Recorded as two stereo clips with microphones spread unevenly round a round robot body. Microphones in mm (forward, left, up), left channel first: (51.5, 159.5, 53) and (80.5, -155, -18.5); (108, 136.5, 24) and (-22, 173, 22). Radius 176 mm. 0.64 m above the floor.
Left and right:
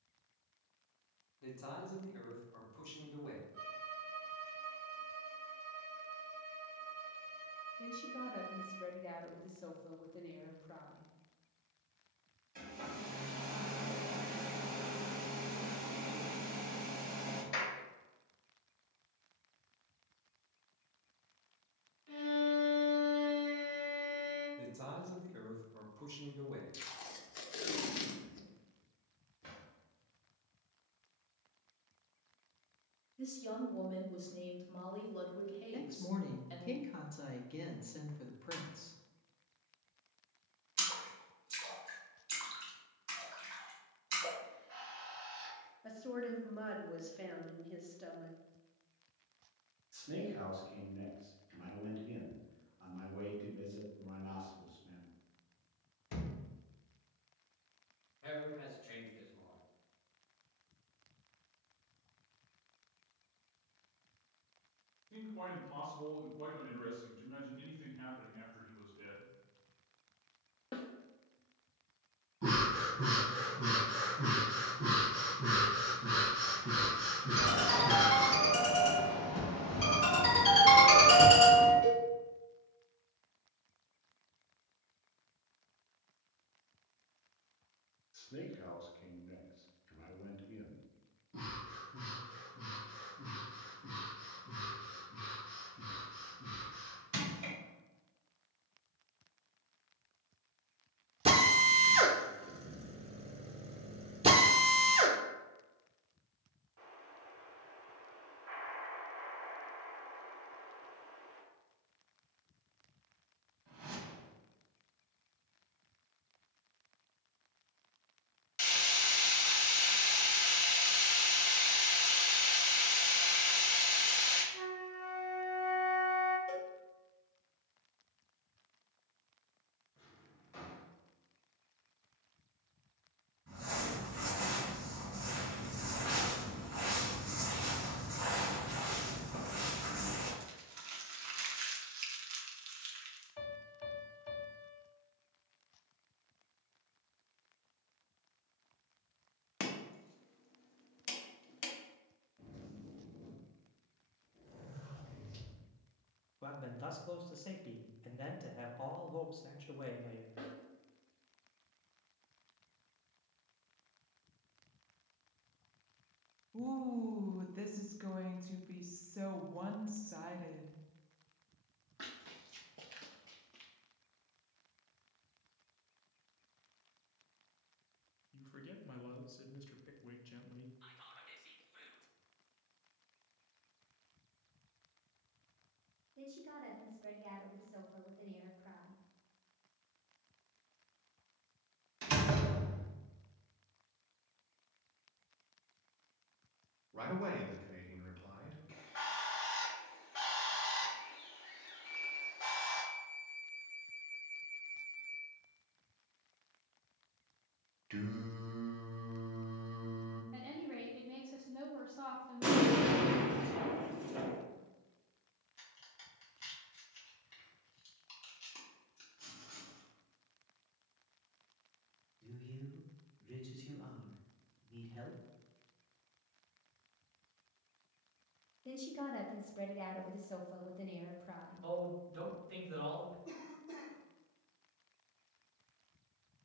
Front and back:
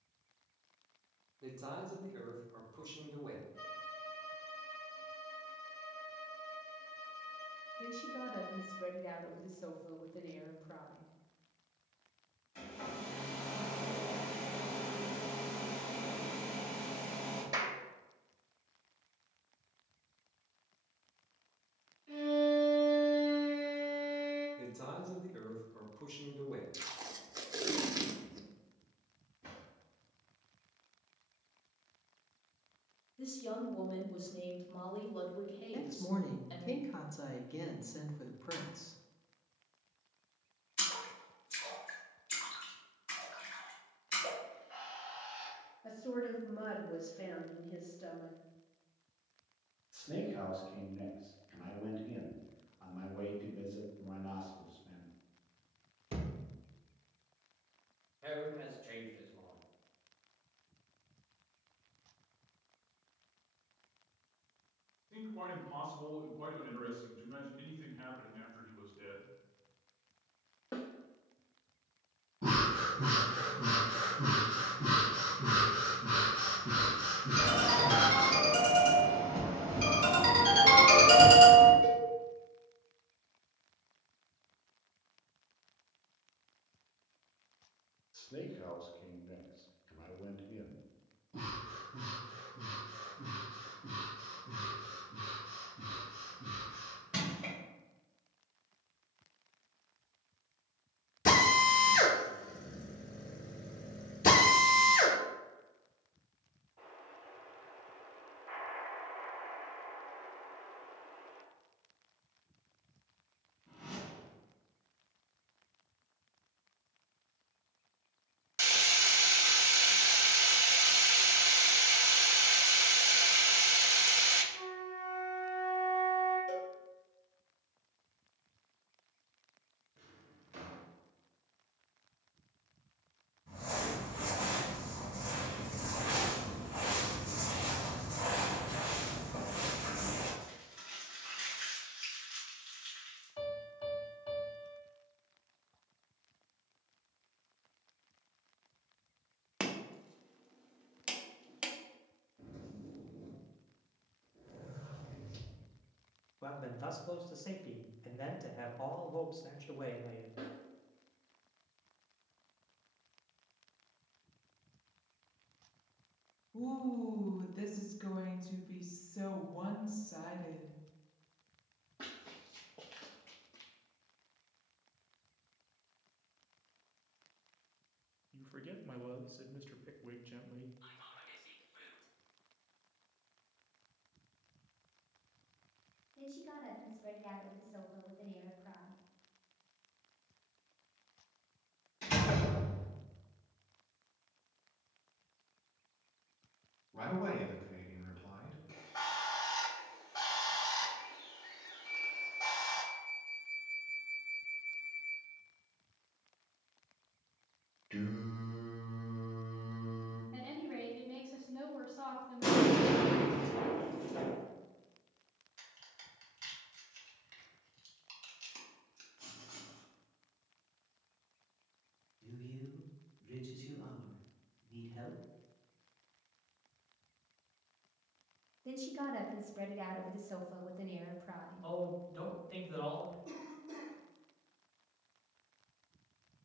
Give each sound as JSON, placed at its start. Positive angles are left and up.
{"t": 1.4, "sound": "a man speaking", "azimuth_deg": 125, "distance_m": 0.9}
{"t": 3.5, "sound": "a violin", "azimuth_deg": -95, "distance_m": 1.4}
{"t": 7.8, "sound": "a woman speaking", "azimuth_deg": 10, "distance_m": 0.8}
{"t": 12.6, "sound": "a hair dryer", "azimuth_deg": -35, "distance_m": 1.1}
{"t": 17.5, "sound": "a clap", "azimuth_deg": 105, "distance_m": 0.9}
{"t": 22.1, "sound": "a violin", "azimuth_deg": 170, "distance_m": 1.9}
{"t": 24.6, "sound": "a man speaking", "azimuth_deg": -105, "distance_m": 0.8}
{"t": 26.7, "sound": "tape being pulled", "azimuth_deg": 95, "distance_m": 0.6}
{"t": 29.4, "sound": "a drawer", "azimuth_deg": -155, "distance_m": 1.6}
{"t": 33.2, "sound": "a woman speaking", "azimuth_deg": 25, "distance_m": 1.2}
{"t": 35.7, "sound": "a woman speaking", "azimuth_deg": 35, "distance_m": 0.7}
{"t": 38.5, "sound": "a ringtone", "azimuth_deg": -175, "distance_m": 1.6}
{"t": 40.8, "sound": "a splash", "azimuth_deg": -75, "distance_m": 1.7}
{"t": 44.4, "sound": "a bird", "azimuth_deg": -140, "distance_m": 0.8}
{"t": 45.8, "sound": "a woman speaking", "azimuth_deg": -20, "distance_m": 0.8}
{"t": 49.9, "sound": "a man speaking", "azimuth_deg": -115, "distance_m": 1.2}
{"t": 56.1, "sound": "a thud", "azimuth_deg": 115, "distance_m": 0.7}
{"t": 58.2, "sound": "a man speaking", "azimuth_deg": 105, "distance_m": 1.3}
{"t": 65.1, "sound": "a man speaking", "azimuth_deg": -150, "distance_m": 1.8}
{"t": 70.7, "sound": "a snare drum", "azimuth_deg": 10, "distance_m": 0.7}
{"t": 72.4, "sound": "breathing", "azimuth_deg": -140, "distance_m": 1.7}
{"t": 77.4, "sound": "a ringtone", "azimuth_deg": 170, "distance_m": 1.6}
{"t": 81.8, "sound": "a cowbell", "azimuth_deg": -140, "distance_m": 1.8}
{"t": 88.1, "sound": "a man speaking", "azimuth_deg": 40, "distance_m": 1.0}
{"t": 91.3, "sound": "breathing", "azimuth_deg": 150, "distance_m": 1.7}
{"t": 97.1, "sound": "crushing", "azimuth_deg": -110, "distance_m": 1.3}
{"t": 101.2, "sound": "a drill", "azimuth_deg": -15, "distance_m": 0.7}
{"t": 106.8, "sound": "an explosion", "azimuth_deg": -130, "distance_m": 0.8}
{"t": 113.7, "sound": "a whoosh", "azimuth_deg": -95, "distance_m": 0.6}
{"t": 118.6, "sound": "frying", "azimuth_deg": 110, "distance_m": 0.5}
{"t": 124.5, "sound": "a flute", "azimuth_deg": -160, "distance_m": 0.7}
{"t": 126.5, "sound": "a cowbell", "azimuth_deg": 180, "distance_m": 1.1}
{"t": 130.0, "sound": "a drawer", "azimuth_deg": 165, "distance_m": 0.5}
{"t": 133.5, "sound": "crumpling", "azimuth_deg": -145, "distance_m": 1.8}
{"t": 140.4, "sound": "crumpling", "azimuth_deg": -115, "distance_m": 0.5}
{"t": 143.4, "sound": "a piano", "azimuth_deg": 30, "distance_m": 0.8}
{"t": 149.6, "sound": "chopping", "azimuth_deg": 90, "distance_m": 0.7}
{"t": 152.4, "sound": "a zipper", "azimuth_deg": -170, "distance_m": 1.8}
{"t": 156.4, "sound": "a man speaking", "azimuth_deg": 15, "distance_m": 0.6}
{"t": 160.4, "sound": "a snare drum", "azimuth_deg": -160, "distance_m": 1.9}
{"t": 166.5, "sound": "a woman speaking", "azimuth_deg": -25, "distance_m": 0.6}
{"t": 172.0, "sound": "running footsteps", "azimuth_deg": -135, "distance_m": 1.2}
{"t": 178.3, "sound": "a man speaking", "azimuth_deg": 105, "distance_m": 0.5}
{"t": 180.8, "sound": "whispering", "azimuth_deg": -25, "distance_m": 0.6}
{"t": 186.2, "sound": "a woman speaking", "azimuth_deg": -90, "distance_m": 1.2}
{"t": 192.0, "sound": "a door slam", "azimuth_deg": -55, "distance_m": 0.8}
{"t": 196.9, "sound": "a man speaking", "azimuth_deg": -105, "distance_m": 1.3}
{"t": 198.7, "sound": "a bird", "azimuth_deg": 40, "distance_m": 0.8}
{"t": 201.8, "sound": "a flute", "azimuth_deg": 125, "distance_m": 1.0}
{"t": 207.9, "sound": "singing", "azimuth_deg": -120, "distance_m": 0.5}
{"t": 210.3, "sound": "a woman speaking", "azimuth_deg": -140, "distance_m": 0.6}
{"t": 212.4, "sound": "an explosion", "azimuth_deg": -30, "distance_m": 0.9}
{"t": 215.6, "sound": "a crack", "azimuth_deg": 170, "distance_m": 0.7}
{"t": 219.2, "sound": "writing", "azimuth_deg": -160, "distance_m": 1.4}
{"t": 222.2, "sound": "a man speaking", "azimuth_deg": -170, "distance_m": 1.5}
{"t": 228.7, "sound": "a woman speaking", "azimuth_deg": 180, "distance_m": 0.5}
{"t": 231.6, "sound": "a man speaking", "azimuth_deg": -75, "distance_m": 1.7}
{"t": 233.2, "sound": "a cough", "azimuth_deg": 180, "distance_m": 1.6}